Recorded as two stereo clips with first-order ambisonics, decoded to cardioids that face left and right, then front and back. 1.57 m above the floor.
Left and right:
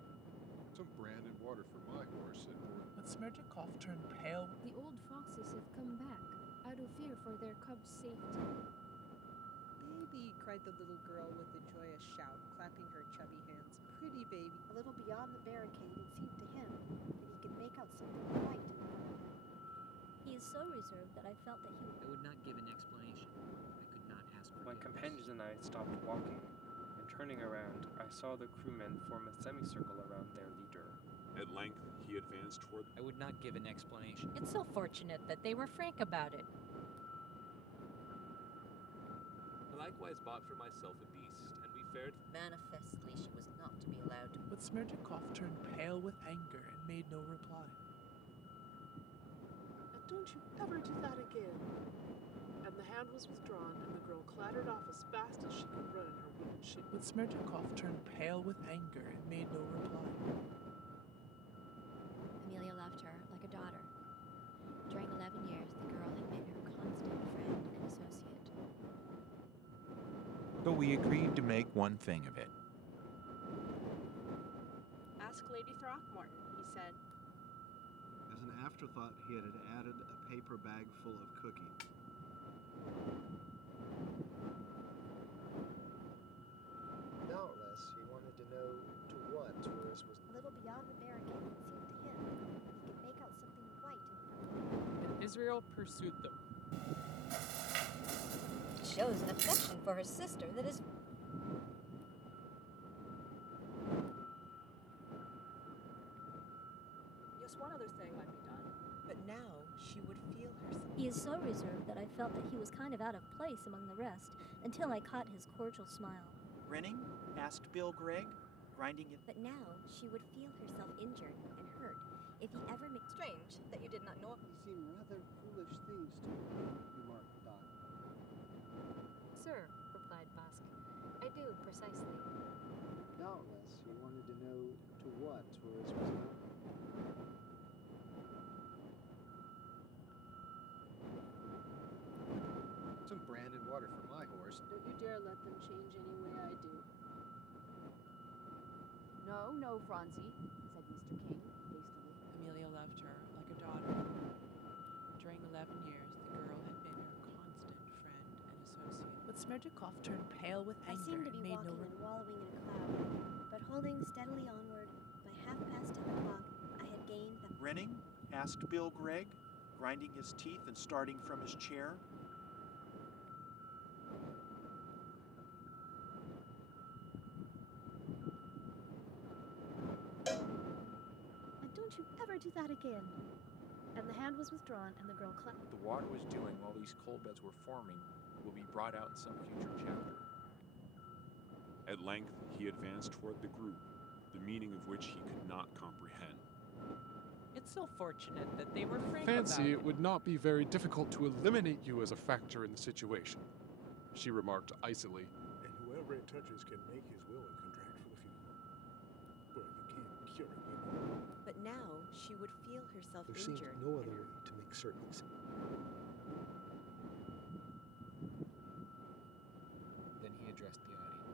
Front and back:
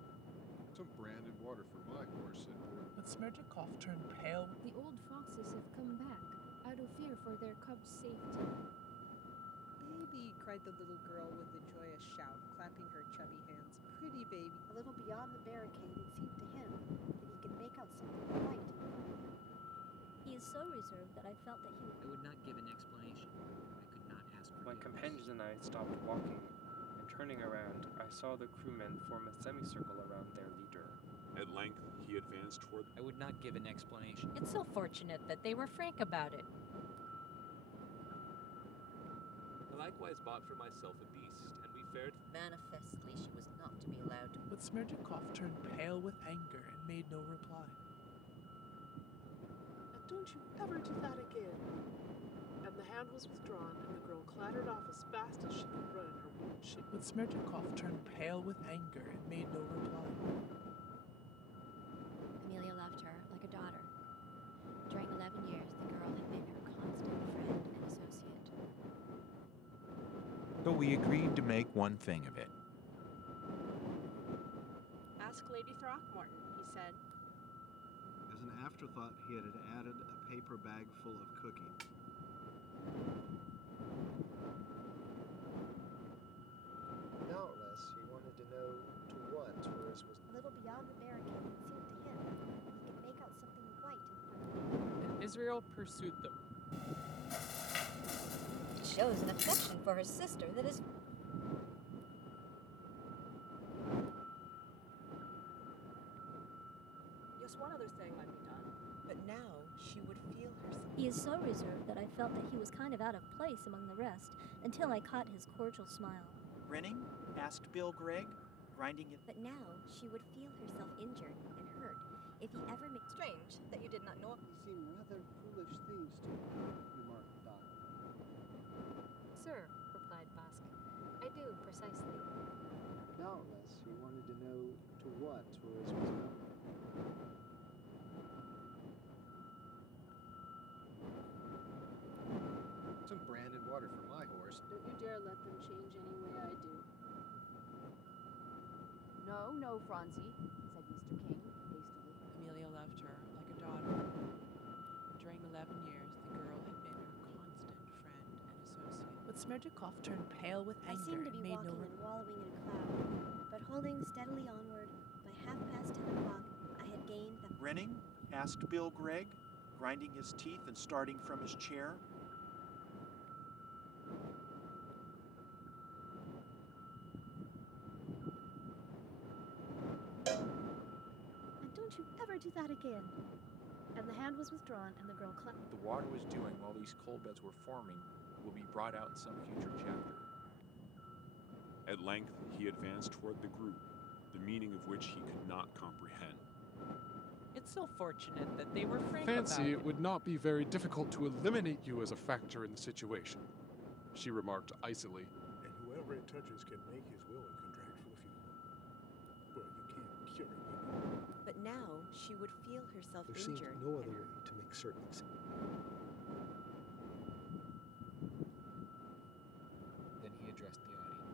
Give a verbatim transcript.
Some branded water for my horse and... But Smerdyakov turned pale. The old foxes have come back, out of fear for their cub's safety. Baby, cried the little girl with a joyous shout, clapping her chubby hands. Pretty baby. A little beyond the barricade, it seemed to him that he could make out something white in front of him. He is so reserved that I felt that he would... I would not give an explanation. I could not ask for... My companions and I stopped walking, and turning around, I saw the crewmen form a semicircle around their leader. At length, he advanced toward... I would not give an explanation. It's so fortunate that they were frank about it. I likewise bought for myself a beast, and we fared... Manifestly, she was not to be allowed to... But Smerdyakov turned pale with anger and made no reply. And don't you ever do that again. And the hand was withdrawn, and the girl clattered off as fast as she could run in her wooden ship. But Smerdyakov turned pale with anger and made no reply. Amelia loved her like a daughter. During eleven years, the girl had been her constant friend and associate. But we agreed to make one thing of it. Ask Lady Throckmorton, he said. As an afterthought, he had added a paper bag full of cooking. Doubtless, he wanted to know to what Torres was... A little beyond the barricade, it seemed to him he could make out something white in front of him. And Israel pursued them. It shows an affection for her sister that is... Yes, one other thing might be done. But now, she would feel herself. He is so reserved that I felt that he was kind of out of place among the rest, until I caught his cordial smile. Grinning? Asked Bill Gregg, grinding it. But now, she would feel herself injured and hurt if he ever made... Strange that you did not know... He seemed rather foolish things to remarked Doc. Sir, replied Bossk, I do, precisely. Doubtless, he wanted to know to what Torres was going. Some branded water for my horse. Don't you dare let them change any way I do. No, no, Phronsie, said Mister King, hastily. Amelia loved her like a daughter. During eleven years, the girl had been her constant friend and associate. But Smerdyakov turned pale with anger. I seemed to be walking no and wallowing in a cloud, but holding steadily onward, by half past ten o'clock, I had gained the... Grinning? Asked Bill Gregg, grinding his teeth and starting from his chair. Don't you ever do that again. And the hand was withdrawn, and the girl clapped. The water was doing while these coal beds were forming will be brought out in some future chapter. At length, he advanced toward the group, the meaning of which he could not comprehend. It's so fortunate that they were frank about it. Fancy it would not be very difficult to eliminate you as a factor in the situation, she remarked icily. And whoever it touches can make his will and contract for the funeral. Well, you can't cure it, you know. But now, she would feel herself there injured. There seems no other way to make certain exceptions. Then he addressed the audience.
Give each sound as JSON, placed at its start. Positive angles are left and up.
{"t": 0.8, "sound": "a man speaking", "azimuth_deg": -85}
{"t": 3.0, "sound": "a woman speaking", "azimuth_deg": -170}
{"t": 4.6, "sound": "a woman speaking", "azimuth_deg": -175}
{"t": 9.8, "sound": "a woman speaking", "azimuth_deg": -55}
{"t": 14.7, "sound": "a woman speaking", "azimuth_deg": -90}
{"t": 20.2, "sound": "a woman speaking", "azimuth_deg": -70}
{"t": 22.0, "sound": "a man speaking", "azimuth_deg": -70}
{"t": 24.6, "sound": "a man speaking", "azimuth_deg": -165}
{"t": 31.4, "sound": "a man speaking", "azimuth_deg": 160}
{"t": 33.0, "sound": "a man speaking", "azimuth_deg": -135}
{"t": 34.4, "sound": "a woman speaking", "azimuth_deg": -45}
{"t": 39.7, "sound": "a man speaking", "azimuth_deg": 180}
{"t": 42.3, "sound": "a woman speaking", "azimuth_deg": -145}
{"t": 44.5, "sound": "a woman speaking", "azimuth_deg": -40}
{"t": 49.9, "sound": "a woman speaking", "azimuth_deg": -60}
{"t": 56.9, "sound": "a woman speaking", "azimuth_deg": -65}
{"t": 62.4, "sound": "a woman speaking", "azimuth_deg": -170}
{"t": 70.7, "sound": "a man speaking", "azimuth_deg": -50}
{"t": 75.2, "sound": "a woman speaking", "azimuth_deg": 150}
{"t": 78.3, "sound": "a man speaking", "azimuth_deg": -65}
{"t": 81.8, "sound": "a snare drum", "azimuth_deg": 115}
{"t": 87.3, "sound": "a man speaking", "azimuth_deg": -130}
{"t": 90.3, "sound": "a woman speaking", "azimuth_deg": 145}
{"t": 95.0, "sound": "a woman speaking", "azimuth_deg": 90}
{"t": 96.7, "sound": "chewing", "azimuth_deg": -60}
{"t": 98.8, "sound": "a woman speaking", "azimuth_deg": 180}
{"t": 107.4, "sound": "a woman speaking", "azimuth_deg": 160}
{"t": 109.1, "sound": "a woman speaking", "azimuth_deg": -165}
{"t": 111.0, "sound": "a woman speaking", "azimuth_deg": -175}
{"t": 116.7, "sound": "a man speaking", "azimuth_deg": -50}
{"t": 119.3, "sound": "a woman speaking", "azimuth_deg": -100}
{"t": 123.1, "sound": "a woman speaking", "azimuth_deg": -175}
{"t": 124.5, "sound": "a man speaking", "azimuth_deg": -140}
{"t": 129.4, "sound": "a woman speaking", "azimuth_deg": -110}
{"t": 133.2, "sound": "a man speaking", "azimuth_deg": 130}
{"t": 143.1, "sound": "a man speaking", "azimuth_deg": -150}
{"t": 144.7, "sound": "a woman speaking", "azimuth_deg": -70}
{"t": 149.2, "sound": "a woman speaking", "azimuth_deg": -55}
{"t": 152.3, "sound": "a woman speaking", "azimuth_deg": -90}
{"t": 159.3, "sound": "a woman speaking", "azimuth_deg": 130}
{"t": 160.9, "sound": "a woman speaking", "azimuth_deg": 115}
{"t": 167.6, "sound": "a man speaking", "azimuth_deg": 125}
{"t": 180.3, "sound": "a cowbell", "azimuth_deg": 175}
{"t": 181.6, "sound": "a woman speaking", "azimuth_deg": -130}
{"t": 185.6, "sound": "a man speaking", "azimuth_deg": 120}
{"t": 191.9, "sound": "a man speaking", "azimuth_deg": -20}
{"t": 197.6, "sound": "a woman speaking", "azimuth_deg": 45}
{"t": 199.0, "sound": "a man speaking", "azimuth_deg": -85}
{"t": 205.6, "sound": "a man speaking", "azimuth_deg": -70}
{"t": 211.5, "sound": "a woman speaking", "azimuth_deg": 35}
{"t": 213.3, "sound": "a man speaking", "azimuth_deg": -65}
{"t": 220.2, "sound": "a man speaking", "azimuth_deg": -95}